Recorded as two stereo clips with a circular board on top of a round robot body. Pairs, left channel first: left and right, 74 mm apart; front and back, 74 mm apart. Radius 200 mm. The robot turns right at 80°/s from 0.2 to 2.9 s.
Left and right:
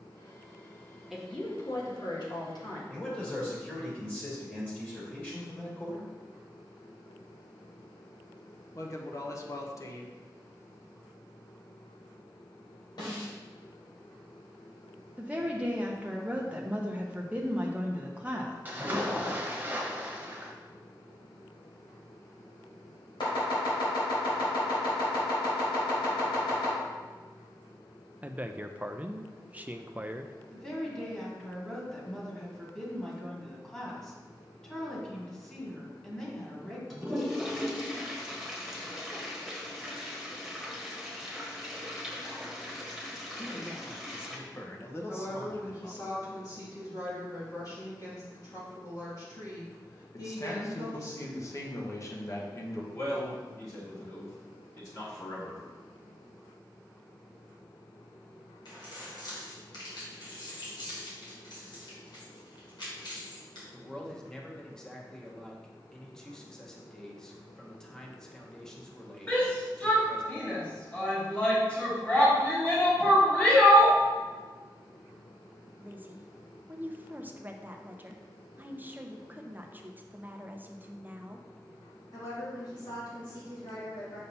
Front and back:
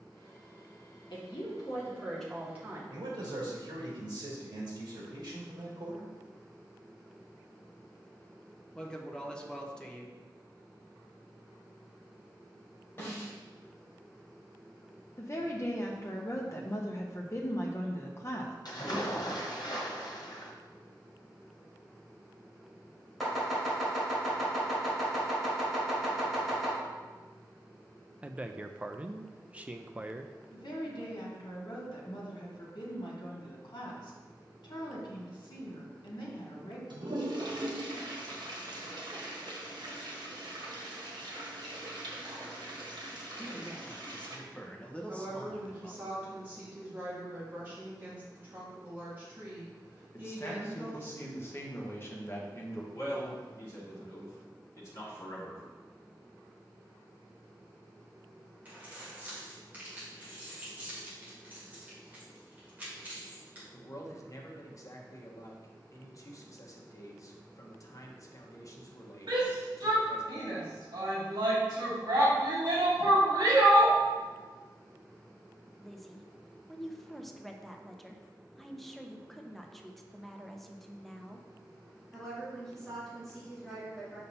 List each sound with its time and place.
1.1 s a woman speaking: 5° right, 1.9 m; by 2.8 s 130° left, 1.9 m
2.9 s a man speaking: 155° left, 3 m
8.8 s a man speaking: 75° left, 1.2 m
13.0 s a snare drum: 60° left, 1.3 m
15.2 s a woman speaking: 25° right, 0.9 m
18.6 s a splash: 25° right, 1.2 m
23.2 s chopping: 90° left, 2.5 m
28.2 s a man speaking: 130° right, 0.6 m
30.5 s a woman speaking: 15° left, 1.8 m
36.9 s a toilet flushing: straight behind, 1.6 m
43.4 s a man speaking: 65° left, 1.2 m
45.1 s a woman speaking: 120° left, 2.5 m
50.1 s a man speaking: 55° left, 1.4 m
52.9 s a man speaking: 50° left, 3 m
58.6 s keys jangling: 110° left, 2.0 m
63.7 s a man speaking: 10° left, 1.3 m
69.3 s a shout: 160° left, 2.5 m
75.8 s a woman speaking: 85° right, 0.9 m
82.1 s a woman speaking: 85° left, 3 m